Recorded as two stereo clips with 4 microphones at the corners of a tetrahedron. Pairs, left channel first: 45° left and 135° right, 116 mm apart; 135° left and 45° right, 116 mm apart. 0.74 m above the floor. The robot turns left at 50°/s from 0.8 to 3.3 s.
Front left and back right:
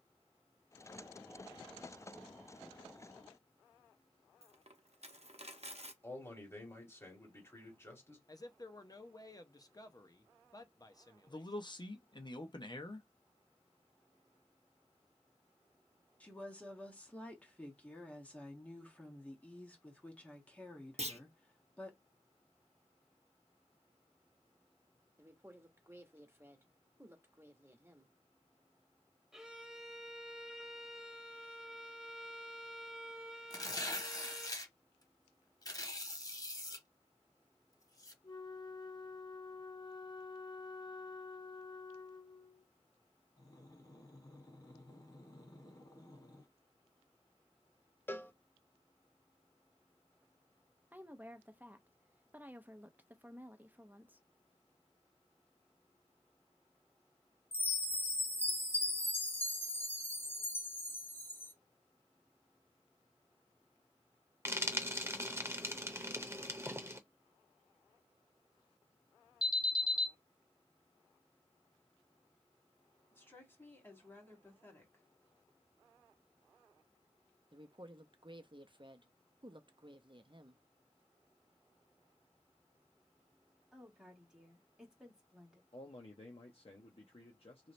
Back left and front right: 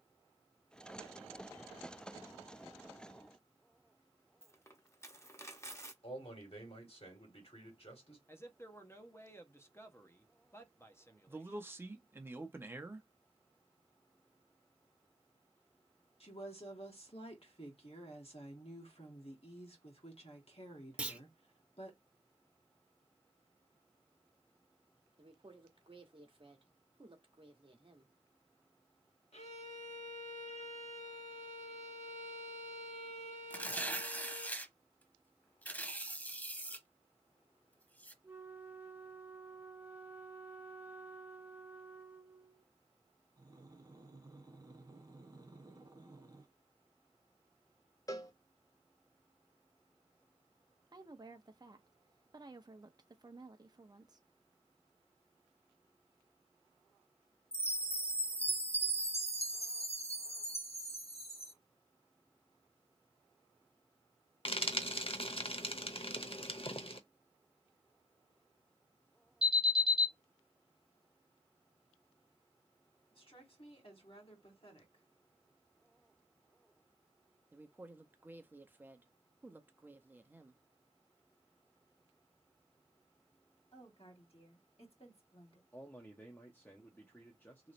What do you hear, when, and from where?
4.4 s a dropped coin: 160° right, 0.7 m
6.0 s a man speaking: 110° left, 1.9 m
8.3 s a man speaking: 85° left, 0.6 m
11.3 s a man speaking: 15° left, 0.7 m
16.2 s a woman speaking: 120° left, 1.5 m
21.0 s a clunk: 125° right, 0.7 m
25.2 s a woman speaking: 70° right, 1.2 m
29.3 s a violin: 140° left, 0.9 m
33.5 s tearing paper: 65° left, 0.6 m
38.2 s a flute: 20° left, 0.5 m
43.4 s breathing: straight ahead, 0.9 m
48.1 s a cowbell: 110° left, 0.5 m
50.9 s a woman speaking: 65° right, 0.6 m
57.5 s a chime: 115° left, 0.9 m
64.5 s frying: 165° left, 0.6 m
69.4 s an alarm: 35° left, 1.4 m
73.1 s a woman speaking: 115° left, 2 m
77.5 s a woman speaking: 110° right, 0.6 m
83.7 s a woman speaking: 140° left, 1.9 m
85.7 s a man speaking: 65° left, 0.8 m